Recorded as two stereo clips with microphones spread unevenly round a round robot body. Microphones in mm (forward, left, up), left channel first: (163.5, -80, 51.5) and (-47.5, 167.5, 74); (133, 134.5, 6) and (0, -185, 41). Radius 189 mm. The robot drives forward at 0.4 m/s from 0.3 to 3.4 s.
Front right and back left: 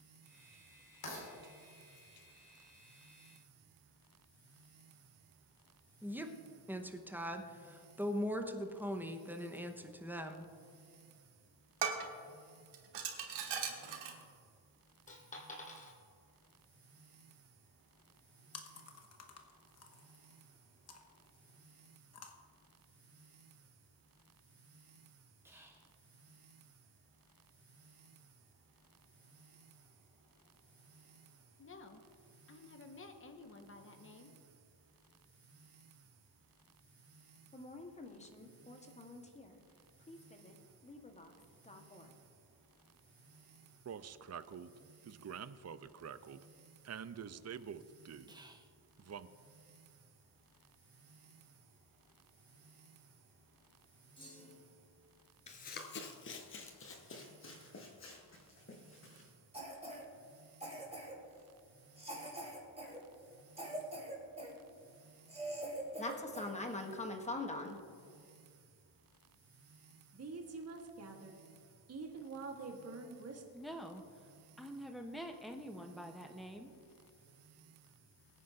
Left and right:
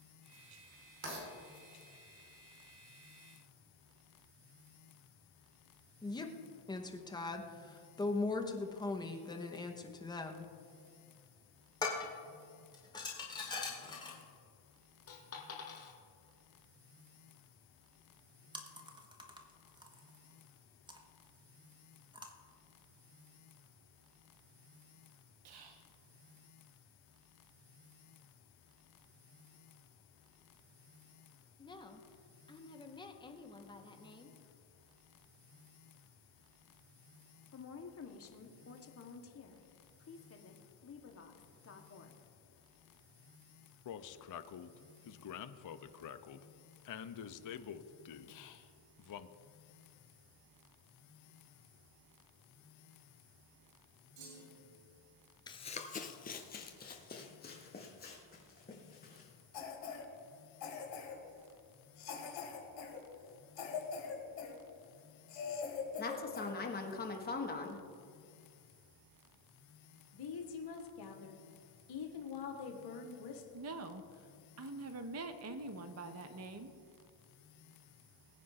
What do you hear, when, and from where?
1.0 s writing: 70° right, 5 m
6.0 s a woman speaking: 45° left, 0.9 m
11.8 s dishes clattering: 145° left, 1.4 m
15.1 s a dropped coin: 20° left, 2.5 m
18.5 s chewing: 35° right, 1.3 m
25.4 s whispering: 145° right, 1.2 m
31.6 s a woman speaking: 5° right, 1.3 m
37.5 s a woman speaking: 20° left, 1.4 m
43.9 s a man speaking: 85° left, 0.6 m
48.3 s whispering: 50° left, 0.8 m
54.2 s a clunk: 125° right, 3.5 m
55.5 s running footsteps: 5° right, 0.8 m; by 59.3 s 5° left, 4.5 m
59.5 s a cough: 60° left, 4.5 m
66.0 s a woman speaking: 15° left, 1.5 m
70.1 s a woman speaking: 85° left, 1.4 m
73.5 s a woman speaking: 135° right, 0.7 m